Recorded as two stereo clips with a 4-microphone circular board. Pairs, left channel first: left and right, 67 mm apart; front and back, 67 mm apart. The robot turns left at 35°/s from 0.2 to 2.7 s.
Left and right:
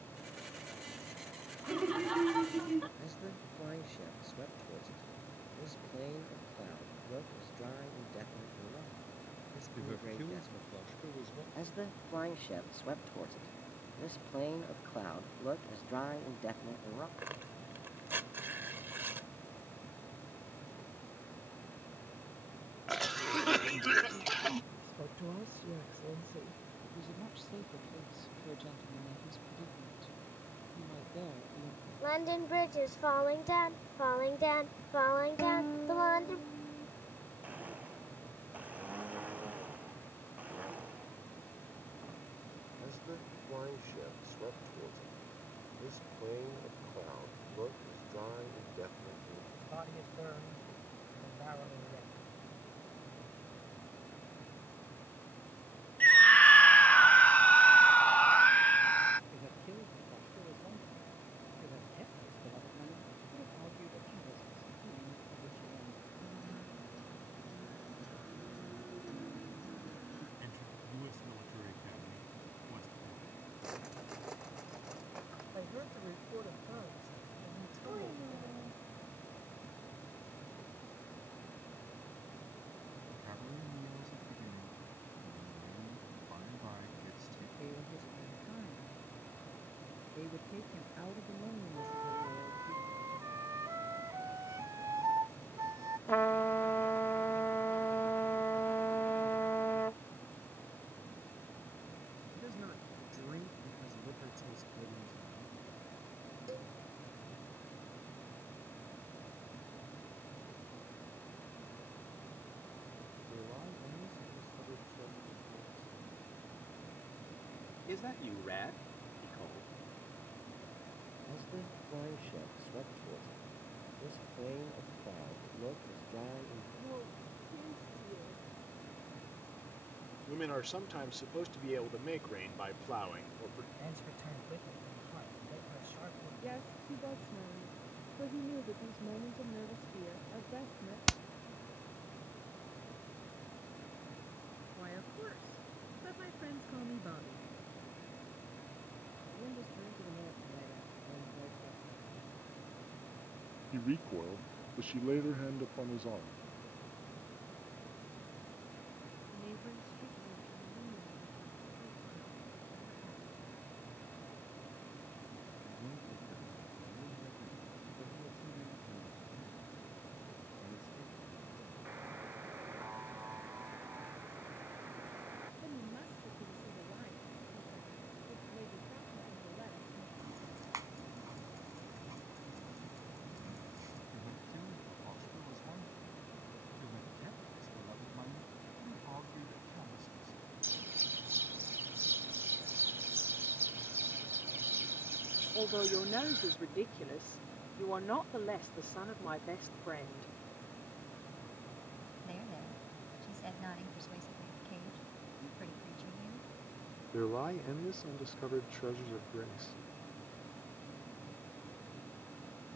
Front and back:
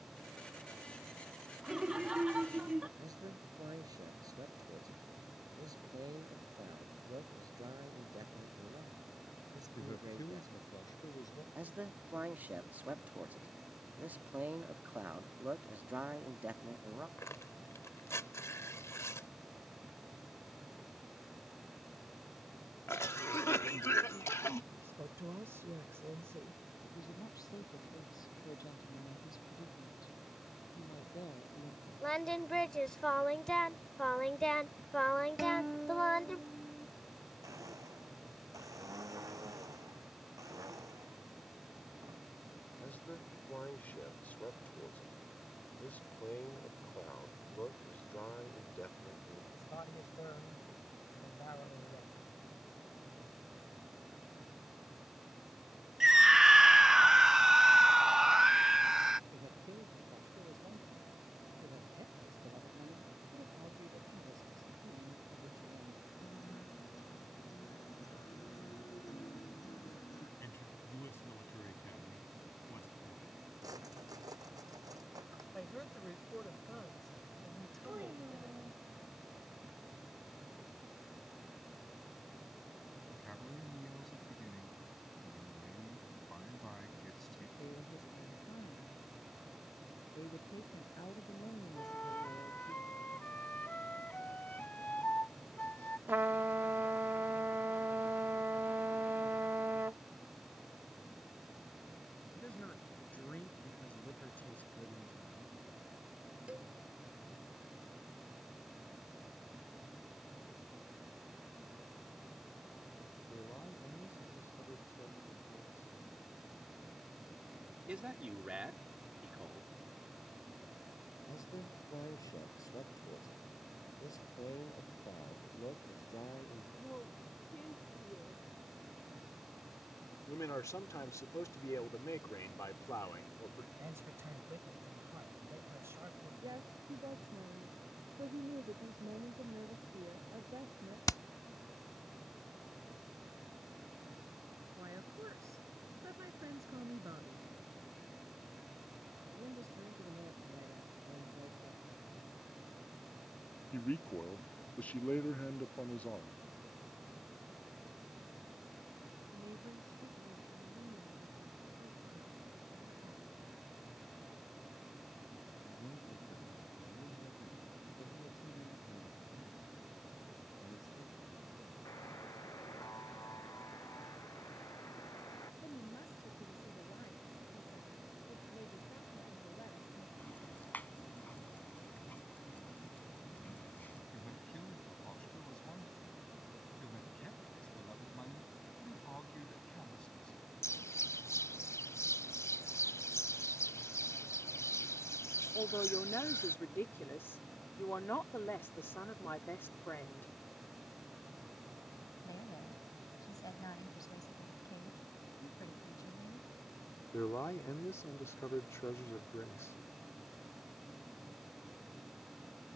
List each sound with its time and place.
1.6 s laughter: 125° right; by 2.9 s 160° right
3.0 s a man speaking: straight behind
9.8 s a man speaking: 5° left
11.6 s a man speaking: 135° left
17.2 s tearing paper: 40° right
22.9 s a cough: 5° left
24.7 s a woman speaking: 140° right
26.8 s a woman speaking: straight ahead
32.0 s singing: 75° left
35.4 s a guitar: 95° left
37.4 s a blender: 155° right
42.8 s a man speaking: 60° right
49.5 s a man speaking: 20° right
56.0 s a scream: 110° left
59.3 s a man speaking: 155° right
66.2 s a guitar: 10° right
70.4 s a man speaking: 50° right
73.6 s a drawer: 165° right
75.5 s a woman speaking: 90° right
77.8 s a child speaking: 120° right
83.1 s a man speaking: 90° right
87.6 s a woman speaking: 5° left
91.8 s a flute: 65° right
96.1 s a trumpet: 130° left
102.3 s a man speaking: 70° right
106.5 s a cowbell: 110° right
113.3 s a man speaking: 55° right
117.9 s a man speaking: 110° left
121.3 s a man speaking: 25° right
126.8 s a woman speaking: 75° right
130.3 s a man speaking: 5° left
133.8 s a man speaking: 140° right
136.4 s a woman speaking: 175° right
141.1 s hammering: 10° left
144.8 s a woman speaking: 150° right
149.3 s a man speaking: 150° right
153.7 s a man speaking: 45° right
159.3 s a woman speaking: 165° right
165.6 s a man speaking: 10° right
171.8 s a buzzer: 35° right
175.6 s a woman speaking: 35° right
180.2 s ticking: 65° right
184.1 s a man speaking: 75° right
190.6 s a bird: 40° right
195.6 s a man speaking: 35° left
202.2 s a woman speaking: 10° left
207.1 s a man speaking: 25° left